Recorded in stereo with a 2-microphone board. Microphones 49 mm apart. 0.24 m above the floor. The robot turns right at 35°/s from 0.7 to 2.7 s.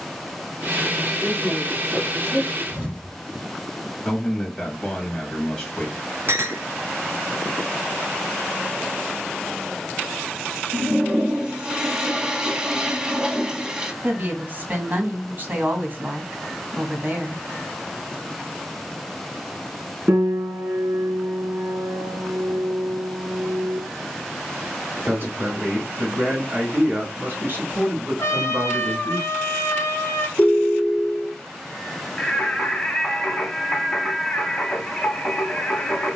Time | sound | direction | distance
1.2 | a woman speaking | 30° left (ahead or behind) | 3 m
2.7 | a thud | 25° right (ahead or behind) | 3.5 m
4.0 | a man speaking | 10° left (ahead or behind) | 1.7 m
6.3 | a clink | 60° right (ahead or behind) | 1.1 m
10.7 | a toilet flushing | 15° right (ahead or behind) | 0.7 m
14.0 | a woman speaking | 35° right (ahead or behind) | 1.8 m
20.1 | a piano | 50° right (ahead or behind) | 2.5 m
25.0 | a man speaking | 40° right (ahead or behind) | 3.5 m
28.2 | a trumpet | 70° left (ahead or behind) | 1.2 m
30.4 | a ringtone | 40° left (ahead or behind) | 0.9 m
32.2 | singing | 20° left (ahead or behind) | 1.0 m